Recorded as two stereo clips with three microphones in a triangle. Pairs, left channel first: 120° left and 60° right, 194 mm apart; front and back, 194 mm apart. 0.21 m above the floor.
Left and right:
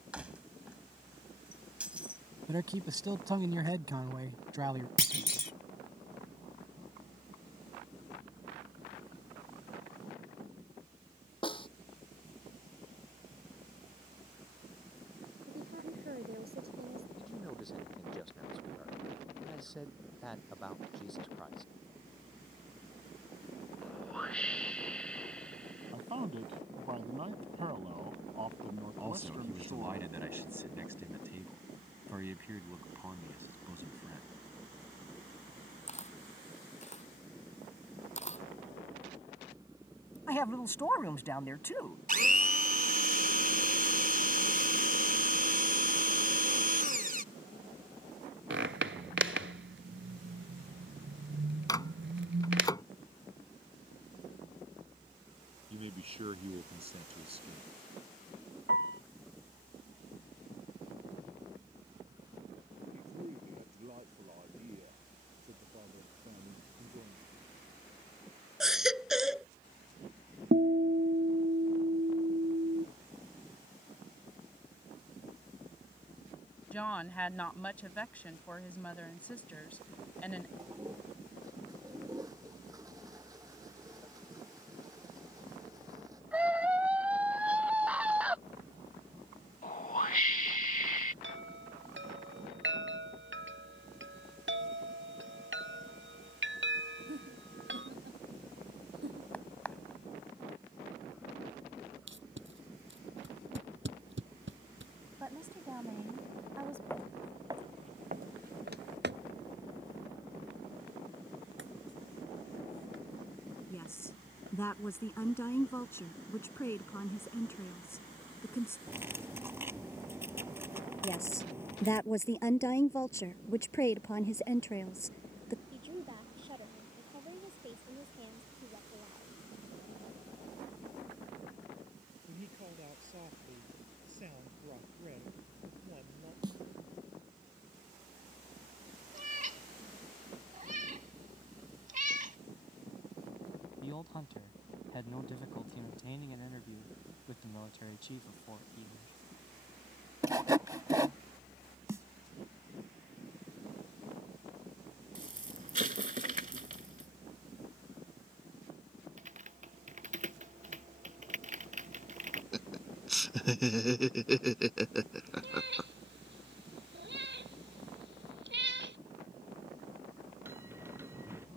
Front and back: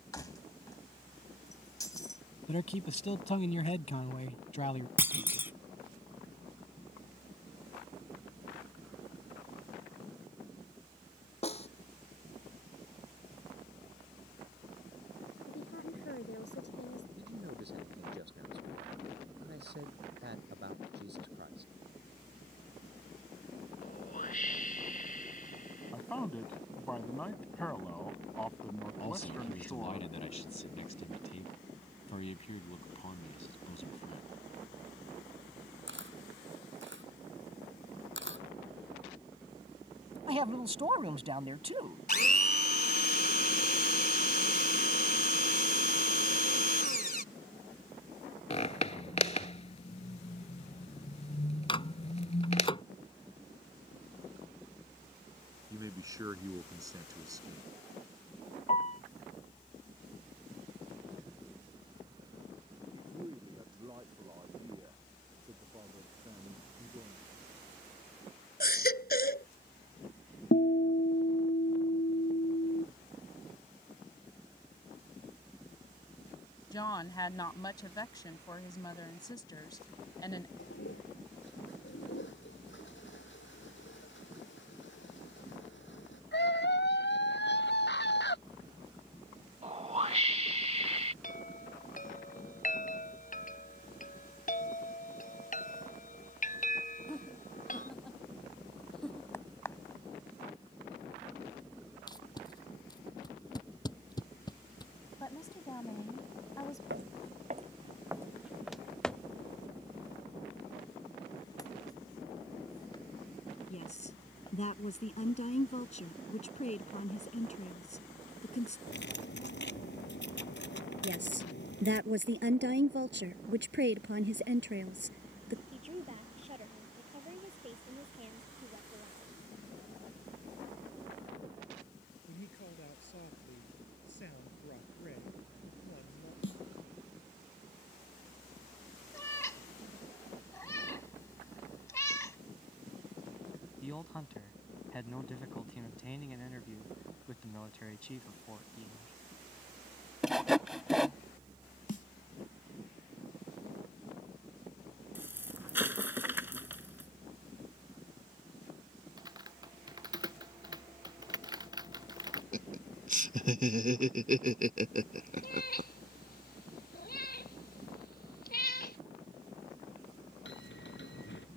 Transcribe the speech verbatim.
Better keep a still tongue in your head, Conway. Dryly. Said that about Jesus Christ. I found it by the ninth parallel off the northwestern also, he was shore. Delighted that I should sit next to him at table, for he appeared to look upon me as his bosom friend. I have little storerooms down there, too. Sure he will consent to escape. It's really a delightful idea, said the father of the family, enjoying it. John had not much affection for his mother and sisters, and an I was... Yes, that was the undying vulture which preyed upon his entrails. The cons yes, that was the undying vulture which preyed upon his entrails. The he drew back, shuddering, and covering his face in his hands, he wept aloud. When he called out softly, sound brought bread. One not. The old hunter had no difficulty in obtaining an interview with the military chief of Fort Eaton.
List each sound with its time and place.
0.1 s keys jangling: 10° left
2.5 s a man speaking: 5° right
5.0 s a clunk: 105° left
11.4 s a snare drum: 55° left
15.5 s a woman speaking: 25° right
17.2 s a man speaking: 150° right
23.8 s a whoosh: 35° left
25.9 s a man speaking: 75° right
29.0 s a man speaking: 10° left
35.9 s a camera shutter: 170° left
40.3 s a man speaking: 175° right
42.1 s a blender: 25° right
48.5 s a squeak: 60° right
51.7 s a microwave: 55° left
55.7 s a man speaking: 110° right
58.7 s a piano: 50° right
62.9 s a man speaking: 115° right
68.6 s a baby crying: 25° left
70.5 s a guitar: 30° right
76.7 s a woman speaking: 45° left
80.6 s a toilet flushing: 10° left
86.3 s a scream: 25° left
89.6 s a whoosh: 140° left
91.2 s a chime: 45° right
97.1 s laughter: 85° right
99.3 s a crack: 50° left
102.1 s tape being pulled: 70° right
105.2 s a woman speaking: 10° right
106.9 s footsteps: 160° right; by 114.5 s 65° right
113.7 s a woman speaking: 45° left
118.9 s cutlery clinking: 20° left
121.0 s a woman speaking: 165° right
125.7 s a woman speaking: 125° right
132.3 s a man speaking: 10° right
136.4 s a snare drum: 10° left
139.1 s a cat meowing: 70° right
143.8 s a man speaking: 80° left
150.2 s sawing: 95° right
151.9 s a snare drum: 10° left
155.2 s an explosion: 100° right
159.2 s typing on a keyboard: 110° right
162.5 s laughter: 150° right
165.4 s a cat meowing: 40° right
170.4 s a bell: 20° left